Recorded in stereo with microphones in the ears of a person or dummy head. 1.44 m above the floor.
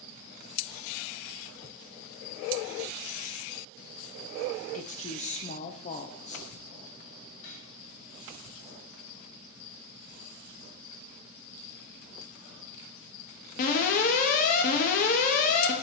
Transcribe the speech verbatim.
Excuse small faults.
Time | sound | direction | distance
4.7 | a woman speaking | 40° left (ahead or behind) | 0.6 m
7.4 | cutlery clinking | 70° left (ahead or behind) | 2.5 m
13.6 | an alarm | 45° left (ahead or behind) | 1.5 m